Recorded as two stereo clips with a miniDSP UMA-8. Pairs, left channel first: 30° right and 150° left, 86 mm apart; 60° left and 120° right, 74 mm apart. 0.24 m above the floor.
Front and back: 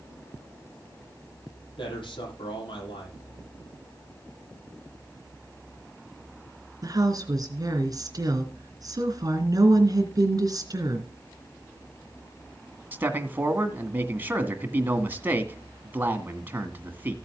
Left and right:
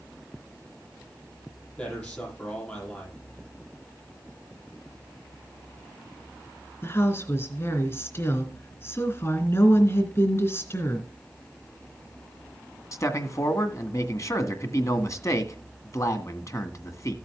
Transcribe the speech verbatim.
better suffer all my life. The house was very still. So far, no one had been disturbed. Stepping forward and making sure there could be no mistake, Gladwin turned to the thief.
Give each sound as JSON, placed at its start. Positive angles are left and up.
{"t": 1.8, "sound": "a man speaking", "azimuth_deg": -15, "distance_m": 7.5}
{"t": 6.8, "sound": "a woman speaking", "azimuth_deg": 110, "distance_m": 2.5}
{"t": 12.9, "sound": "a man speaking", "azimuth_deg": 90, "distance_m": 1.7}